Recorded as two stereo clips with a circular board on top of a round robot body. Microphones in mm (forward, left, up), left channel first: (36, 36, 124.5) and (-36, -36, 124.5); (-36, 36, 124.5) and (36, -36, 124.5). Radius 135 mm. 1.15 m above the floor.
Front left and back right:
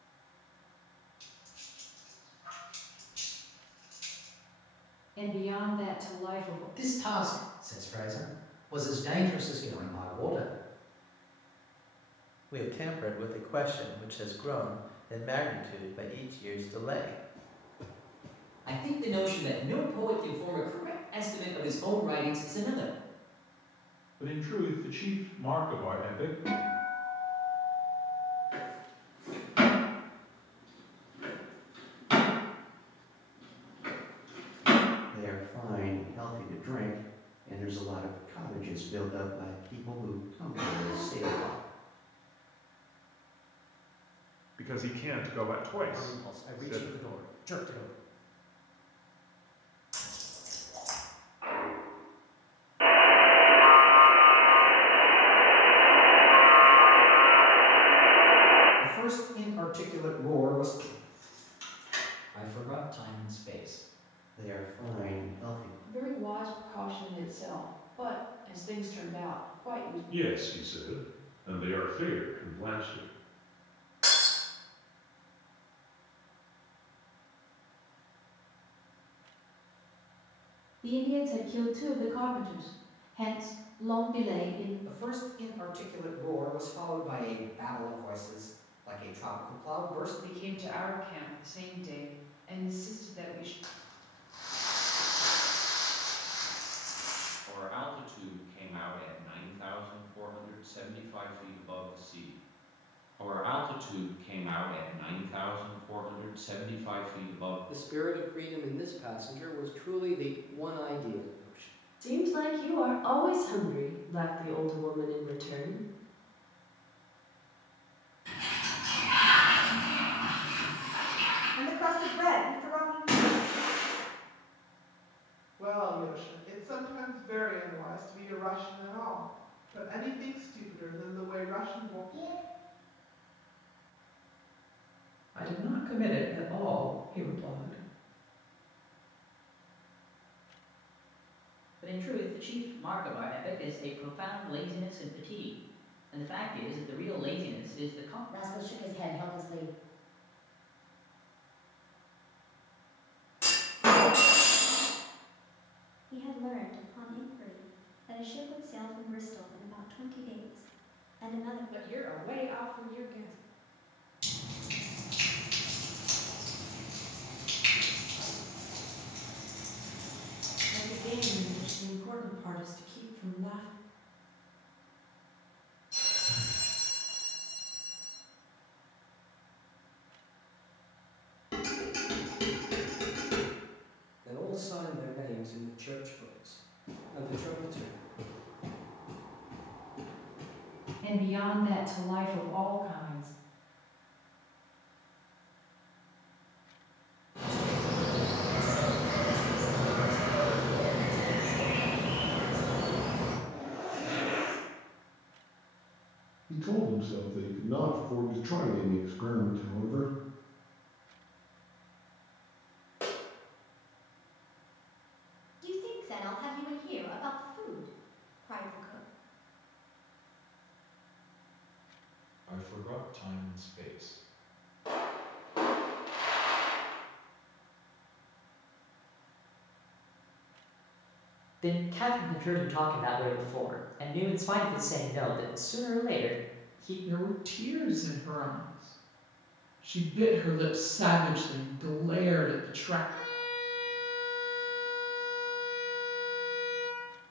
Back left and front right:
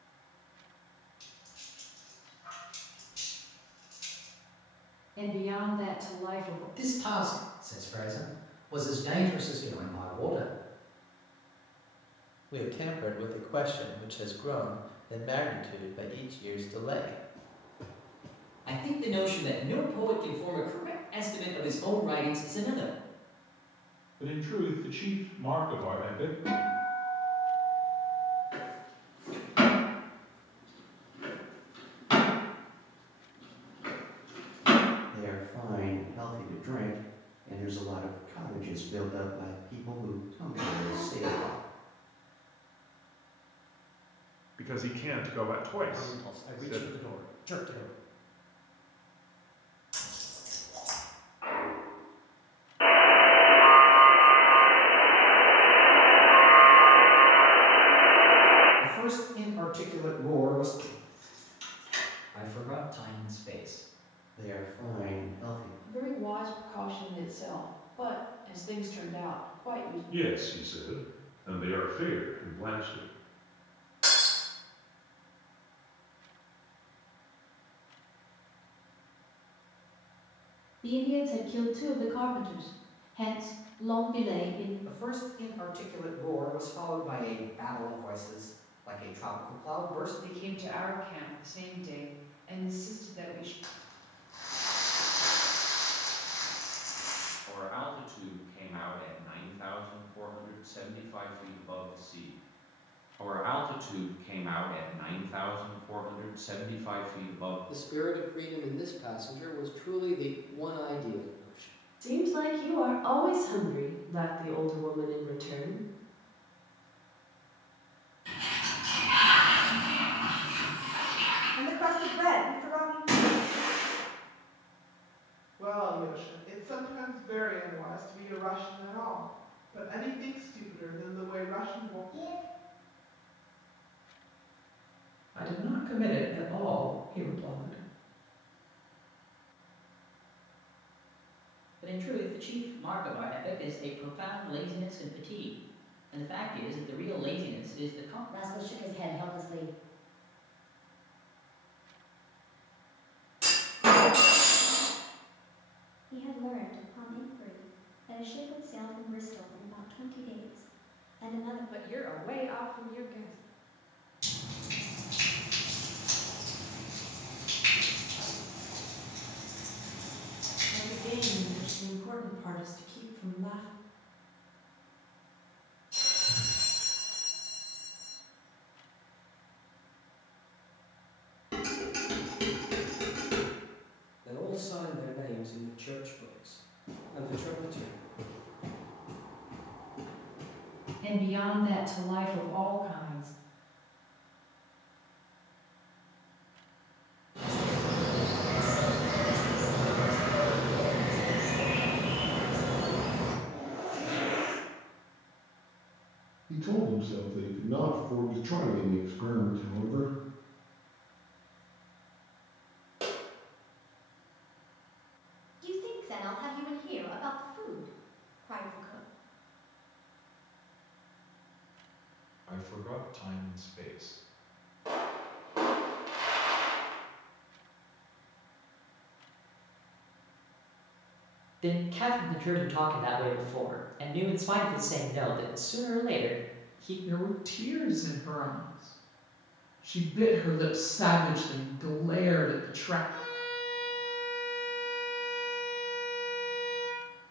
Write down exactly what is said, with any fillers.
And beyond that to life of... This task, says Fraser, was as dangerous as going by water. We had tampered with a question which has grown in magnitude by each year's delay. I think the notion that no poet can form a correct estimate of his own writings is another. But in truth, the chief mark of our epic... They are fine and healthy to drink, and there's a lot of cottages built up by people who come here to stay a while. Because he can't go back twice. On impulse, I reached Said... for the door, jerked it open. The first inarticulate roar was... I forgot time and space. They are fine and healthy. A very wise precaution in itself, but, as things turned out, quite useful. Yes, he said, and they are fair and lasting. The Indians had killed two of the carpenters, hence long delay in... The first inarticulate roar was followed by a babble of voices, like a tropical cloud burst. They came to our camp the same day and insisted that we should... Our altitude came out at nine thousand four hundred seventy-five feet above the sea. Our altitude came out at nine thousand four hundred seventy-five feet above. The spirit of freedom in this passenger was truly the one idea in motion. Seems like you are always hungry, laughed the older woman in return. And the crust of bread, we've forgotten... Well, Alyosha, it's sometimes very unwise to be a Russian at all. But anything stupider than the way Russian boys... I did not commit it at all, he replied. But in truth, the chief mark of our epic is a profound laziness and fatigue. And the fact is that the real laziness is the... Com Lasko shook his head helplessly. We had learned, upon inquiry, that a ship would sail from Bristol in about twenty days, and another... But you're a way off with your guess. Like a game in which the important part is to keep from laughing. Then all signed their names in the church books, and the trumpeter. And beyond that to life of all kinds. He told himself that he could not afford to try any experiment, however. Do you think, then, I'll have you in here about the food? Cried the cook. I forgot time and space. Then Catherine had heard him talking that way before, and knew, in spite of his saying no, that sooner or later he... There were tears in her eyes. She bit her lips savagely and glared at the trap.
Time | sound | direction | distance
1.2 | a rattle | 170° right | 1.3 m
5.2 | a woman speaking | 5° left | 1.2 m
6.8 | a man speaking | 60° right | 1.7 m
12.5 | a man speaking | 110° left | 0.6 m
17.4 | footsteps | 165° right | 1.2 m
18.7 | a man speaking | 170° left | 1.2 m
24.2 | a man speaking | 20° right | 1.3 m
26.4 | a guitar | 25° right | 0.6 m
28.5 | a drawer | 175° right | 1.5 m
35.1 | a man speaking | 65° right | 0.7 m
40.5 | a cough | 55° right | 1.5 m
44.6 | a man speaking | 85° right | 0.7 m
45.9 | a man speaking | 100° left | 0.6 m
49.9 | tearing paper | 80° right | 0.7 m
51.4 | a clunk | 175° right | 0.9 m
52.8 | a buzzer | 175° right | 0.8 m
58.8 | a man speaking | 15° right | 1.3 m
60.8 | keys jangling | 70° right | 1.4 m
62.3 | a man speaking | 105° right | 1.0 m
64.4 | a man speaking | 165° left | 1.3 m
65.8 | a woman speaking | straight behind | 1.2 m
70.1 | a man speaking | 115° right | 1.1 m
74.0 | breaking glass | 75° right | 0.6 m
80.8 | a woman speaking | 170° right | 1.1 m
84.8 | a man speaking | 155° right | 1.0 m
90.2 | a woman speaking | 55° right | 1.5 m
93.6 | crumpling | 85° left | 0.8 m
97.5 | a man speaking | 160° right | 0.8 m
103.2 | a man speaking | 110° right | 0.7 m
107.7 | a man speaking | 160° left | 0.7 m
112.0 | a woman speaking | straight ahead | 1.2 m
118.2 | a sliding door | 75° right | 1.5 m
121.6 | a woman speaking | straight ahead | 1.1 m
123.1 | a splash | 35° right | 0.9 m
125.6 | a woman speaking | 80° right | 1.2 m
132.1 | a child speaking | 165° right | 1.5 m
135.3 | a woman speaking | 60° right | 1.5 m
141.8 | a man speaking | 60° right | 0.9 m
148.3 | a woman speaking | 15° right | 1.3 m
153.4 | a clunk | 25° right | 1.0 m
156.1 | a woman speaking | 130° left | 1.1 m
161.7 | a woman speaking | 150° right | 0.7 m
164.2 | dripping | 100° right | 1.2 m
170.7 | a woman speaking | 160° right | 1.6 m
175.9 | a bell | 10° right | 1.6 m
181.5 | dishes clattering | straight ahead | 0.8 m
184.2 | a man speaking | 170° left | 0.8 m
186.9 | footsteps | 10° left | 1.4 m
191.0 | a woman speaking | 60° right | 1.6 m
197.3 | a bird | 25° right | 0.9 m
203.4 | a zipper | 45° right | 1.6 m
206.5 | a man speaking | 50° right | 0.7 m
213.0 | a snare drum | 25° right | 0.6 m
215.6 | a woman speaking | 5° right | 1.1 m
222.5 | a man speaking | 130° right | 1.0 m
224.8 | a pop | 5° left | 0.8 m
231.6 | a man speaking | 20° right | 0.7 m
237.1 | a woman speaking | 165° right | 0.5 m
243.1 | a violin | 15° right | 1.1 m